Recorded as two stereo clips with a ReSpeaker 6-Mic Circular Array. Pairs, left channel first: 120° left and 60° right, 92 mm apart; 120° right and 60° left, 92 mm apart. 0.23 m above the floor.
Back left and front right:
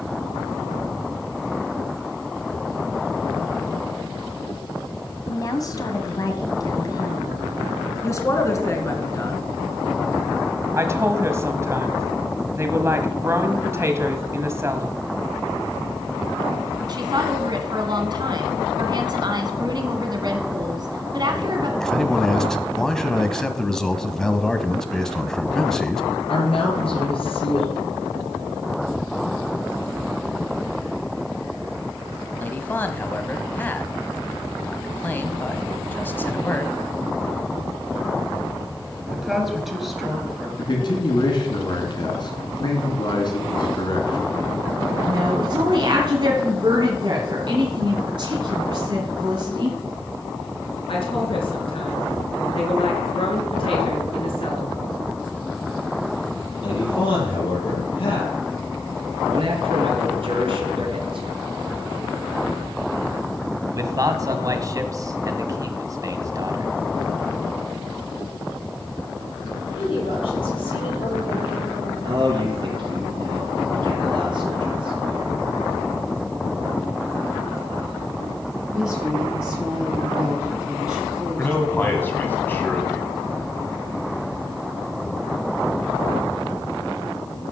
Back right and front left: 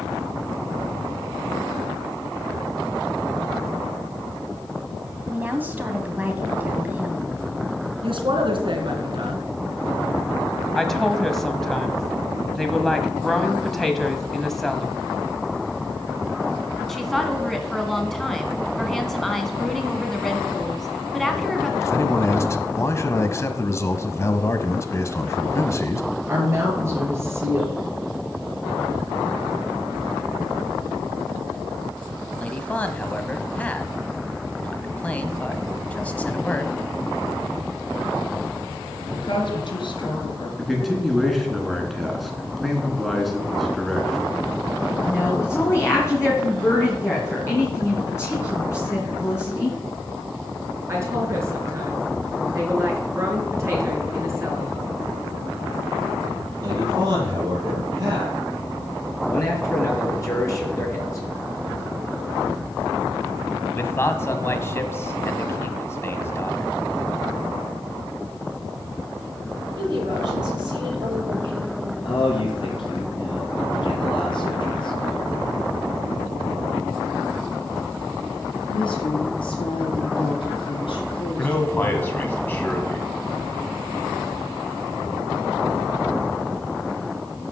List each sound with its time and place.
5.3 s a woman speaking: 120° left, 1.8 m
8.0 s a woman speaking: 65° left, 2.5 m
10.8 s a woman speaking: 35° right, 1.1 m
16.9 s a woman speaking: 35° right, 2.0 m
21.8 s a man speaking: 160° right, 1.2 m
26.3 s a woman speaking: 120° left, 4 m
32.4 s a man speaking: 175° left, 1.2 m
39.1 s a woman speaking: 145° right, 3 m
40.6 s a man speaking: 150° left, 3 m
45.1 s a woman speaking: 65° right, 2.5 m
50.9 s a woman speaking: 115° left, 4 m
56.6 s a man speaking: 100° left, 7 m
59.3 s a man speaking: 65° right, 4 m
63.7 s a man speaking: 75° right, 1.3 m
69.8 s a woman speaking: 95° left, 6 m
72.0 s a man speaking: 95° right, 5 m
78.7 s a woman speaking: 130° right, 3 m
81.4 s a man speaking: straight behind, 2 m